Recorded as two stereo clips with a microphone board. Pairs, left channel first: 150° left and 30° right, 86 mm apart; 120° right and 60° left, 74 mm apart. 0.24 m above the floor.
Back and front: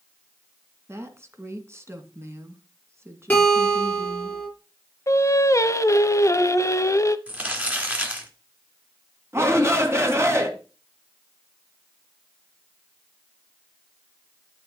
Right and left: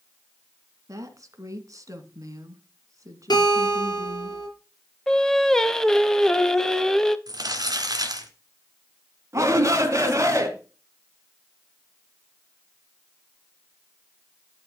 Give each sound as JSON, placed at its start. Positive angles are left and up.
{"t": 0.9, "sound": "a woman speaking", "azimuth_deg": 25, "distance_m": 2.0}
{"t": 3.3, "sound": "a guitar", "azimuth_deg": -140, "distance_m": 5.5}
{"t": 5.1, "sound": "singing", "azimuth_deg": 165, "distance_m": 0.7}
{"t": 7.3, "sound": "crumpling", "azimuth_deg": 40, "distance_m": 2.5}
{"t": 9.3, "sound": "a shout", "azimuth_deg": 25, "distance_m": 3.0}